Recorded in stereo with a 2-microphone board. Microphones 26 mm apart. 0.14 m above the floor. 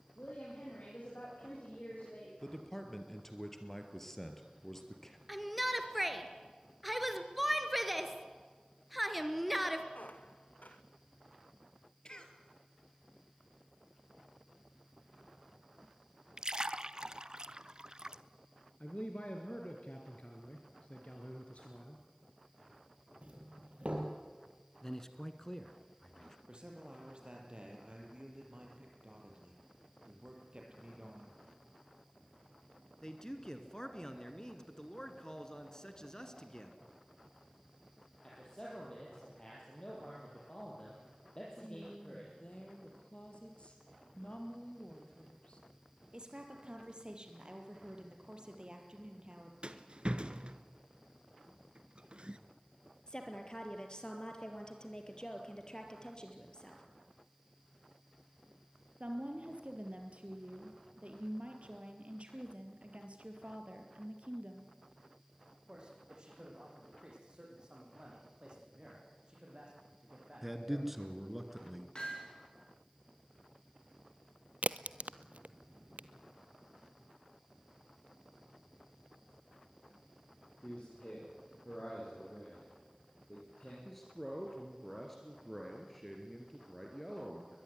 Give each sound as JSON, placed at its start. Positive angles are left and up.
{"t": 0.1, "sound": "a woman speaking", "side_deg": 70, "distance_m": 8.0}
{"t": 2.4, "sound": "a man speaking", "side_deg": 10, "distance_m": 2.5}
{"t": 5.3, "sound": "a shout", "side_deg": -5, "distance_m": 1.9}
{"t": 9.9, "sound": "a squeak", "side_deg": 75, "distance_m": 1.4}
{"t": 12.1, "sound": "a cough", "side_deg": 40, "distance_m": 2.5}
{"t": 16.4, "sound": "a splash", "side_deg": -35, "distance_m": 0.5}
{"t": 18.8, "sound": "a man speaking", "side_deg": 50, "distance_m": 2.0}
{"t": 23.2, "sound": "a doorbell", "side_deg": -50, "distance_m": 4.5}
{"t": 24.8, "sound": "a man speaking", "side_deg": 20, "distance_m": 1.5}
{"t": 26.5, "sound": "a man speaking", "side_deg": -45, "distance_m": 5.0}
{"t": 33.0, "sound": "a man speaking", "side_deg": 20, "distance_m": 2.0}
{"t": 38.2, "sound": "a man speaking", "side_deg": 30, "distance_m": 5.0}
{"t": 41.6, "sound": "a woman speaking", "side_deg": 40, "distance_m": 4.5}
{"t": 46.1, "sound": "a woman speaking", "side_deg": -40, "distance_m": 3.5}
{"t": 49.6, "sound": "a rattle", "side_deg": -45, "distance_m": 1.0}
{"t": 53.1, "sound": "a woman speaking", "side_deg": 35, "distance_m": 3.5}
{"t": 59.0, "sound": "a woman speaking", "side_deg": -55, "distance_m": 3.5}
{"t": 65.7, "sound": "a man speaking", "side_deg": -40, "distance_m": 7.0}
{"t": 70.4, "sound": "a man speaking", "side_deg": -10, "distance_m": 2.0}
{"t": 72.0, "sound": "hammering", "side_deg": 40, "distance_m": 9.0}
{"t": 74.6, "sound": "a crack", "side_deg": -65, "distance_m": 0.6}
{"t": 80.6, "sound": "a man speaking", "side_deg": 40, "distance_m": 7.0}
{"t": 83.8, "sound": "a man speaking", "side_deg": 10, "distance_m": 2.5}